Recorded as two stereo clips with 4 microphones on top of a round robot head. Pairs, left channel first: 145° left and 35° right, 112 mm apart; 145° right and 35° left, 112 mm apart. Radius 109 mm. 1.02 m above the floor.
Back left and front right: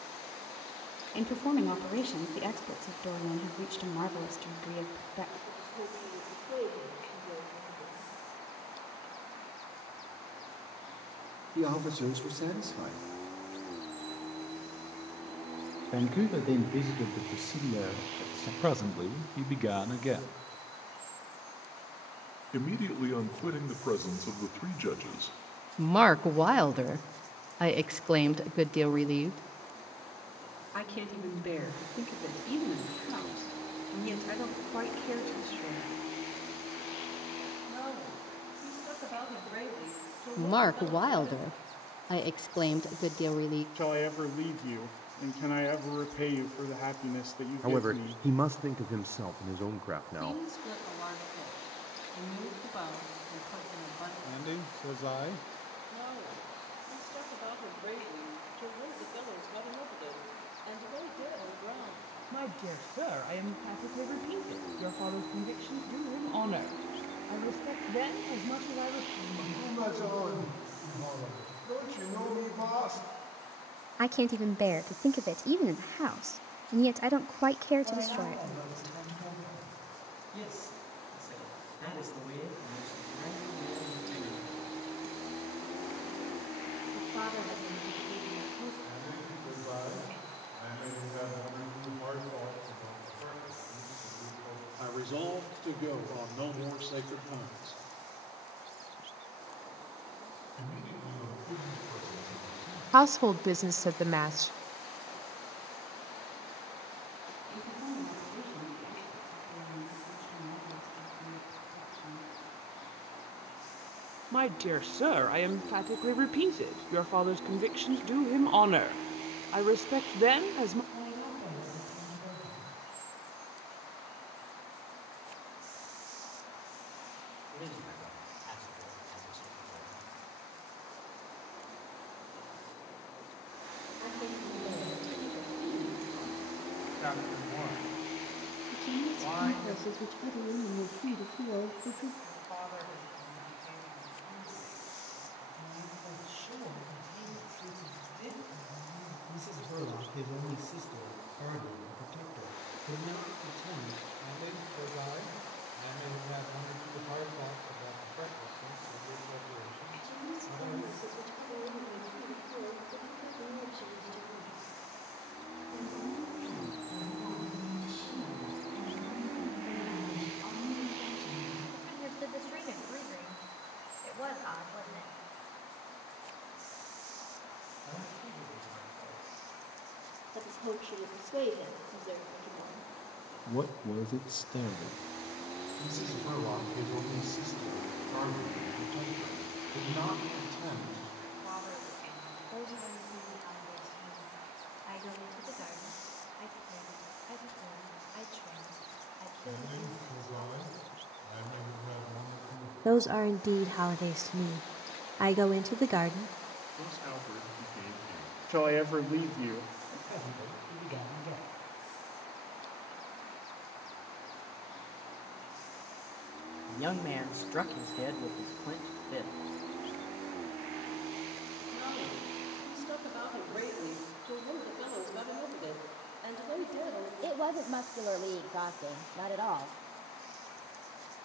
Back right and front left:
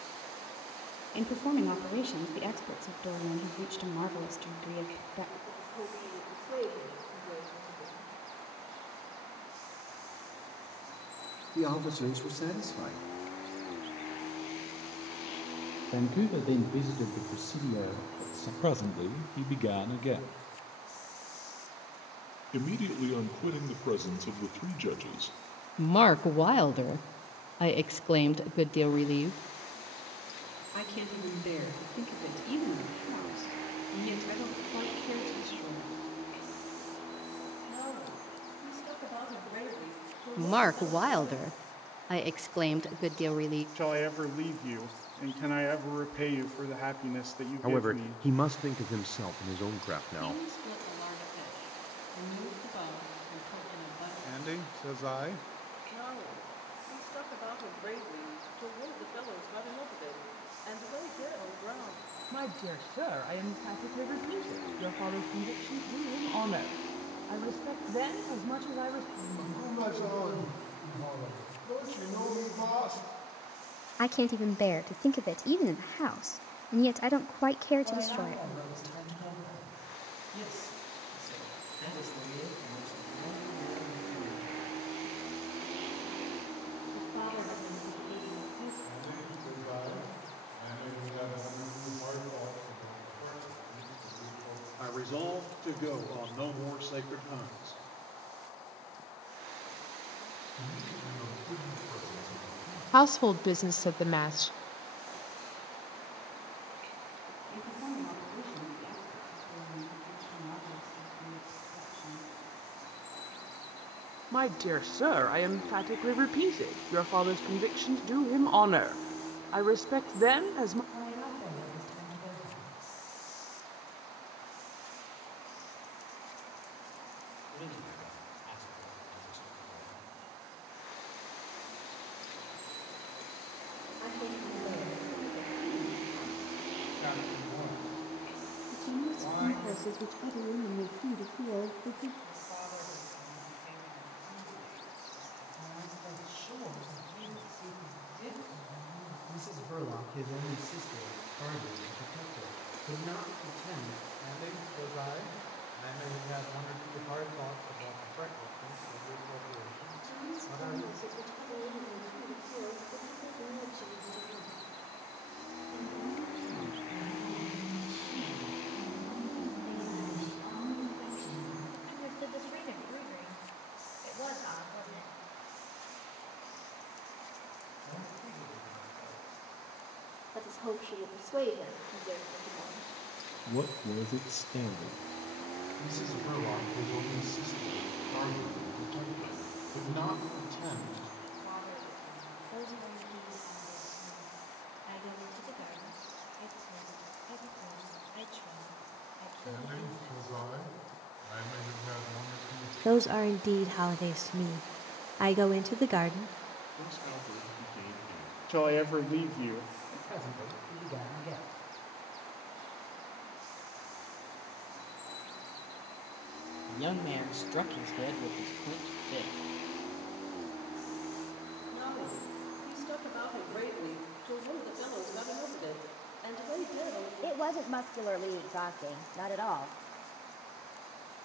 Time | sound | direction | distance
1.1 | a woman speaking | 165° right | 1.8 m
5.5 | a woman speaking | 80° right | 4 m
11.6 | a man speaking | 90° right | 1.6 m
15.9 | a man speaking | 120° right | 1.2 m
18.6 | a man speaking | 125° right | 0.8 m
22.5 | a man speaking | 145° right | 1.3 m
25.8 | a woman speaking | 115° right | 0.5 m
30.7 | a woman speaking | 135° right | 2.5 m
37.7 | a woman speaking | 115° right | 7 m
40.4 | a woman speaking | 125° left | 0.6 m
43.8 | a man speaking | 125° left | 0.9 m
47.6 | a man speaking | 70° right | 0.6 m
50.2 | a woman speaking | 155° right | 3.5 m
54.2 | a man speaking | 130° left | 0.7 m
55.9 | a woman speaking | 70° right | 2.5 m
62.3 | a woman speaking | 15° right | 0.8 m
69.2 | a man speaking | 100° right | 6 m
74.0 | a woman speaking | 90° right | 0.5 m
77.8 | a woman speaking | 90° right | 8 m
80.3 | a man speaking | 145° right | 8 m
86.9 | a woman speaking | 115° right | 3.5 m
88.8 | a man speaking | 110° right | 5 m
94.8 | a man speaking | 85° right | 3 m
100.6 | a man speaking | 75° right | 9 m
102.9 | a woman speaking | 95° right | 0.5 m
107.5 | a woman speaking | 55° right | 4.5 m
114.3 | a woman speaking | 15° right | 0.5 m
120.9 | a woman speaking | 55° right | 3.5 m
127.5 | a man speaking | 130° right | 4 m
134.0 | a woman speaking | 85° right | 6.5 m
137.0 | a man speaking | 140° right | 5.5 m
138.7 | a woman speaking | 155° left | 0.9 m
142.2 | a woman speaking | 140° right | 5.5 m
145.6 | a woman speaking | 60° right | 5 m
149.3 | a man speaking | 45° right | 4.5 m
154.2 | a man speaking | 75° right | 3.5 m
159.9 | a woman speaking | 80° right | 6 m
165.7 | a woman speaking | 130° right | 9.5 m
171.7 | a woman speaking | 120° right | 5 m
177.8 | a man speaking | 150° right | 6 m
180.3 | a woman speaking | 40° right | 4 m
183.5 | a man speaking | 165° right | 0.8 m
185.8 | a man speaking | 95° right | 5 m
191.2 | a woman speaking | 120° right | 9 m
192.5 | a woman speaking | 115° right | 4 m
199.4 | a man speaking | 55° right | 4 m
202.8 | a woman speaking | 5° right | 0.5 m
206.8 | a man speaking | 115° right | 3 m
208.5 | a man speaking | 100° right | 1.7 m
210.1 | a man speaking | 50° right | 5.5 m
216.7 | a man speaking | 145° right | 1.3 m
221.7 | a woman speaking | 90° right | 3.5 m
227.2 | a woman speaking | 80° right | 0.8 m